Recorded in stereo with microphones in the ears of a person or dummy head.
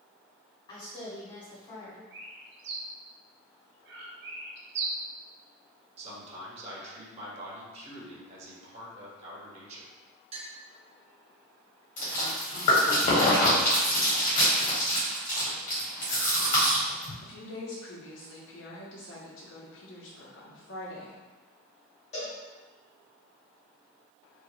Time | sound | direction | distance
0.7 | a woman speaking | 35° left (ahead or behind) | 1.5 m
2.1 | a bird | 65° right (ahead or behind) | 0.8 m
6.0 | a man speaking | 40° right (ahead or behind) | 1.6 m
10.3 | a clink | 40° right (ahead or behind) | 1.4 m
12.0 | chewing | 50° left (ahead or behind) | 1.3 m
17.2 | a woman speaking | 65° left (ahead or behind) | 1.2 m
22.1 | a cowbell | 45° left (ahead or behind) | 1.4 m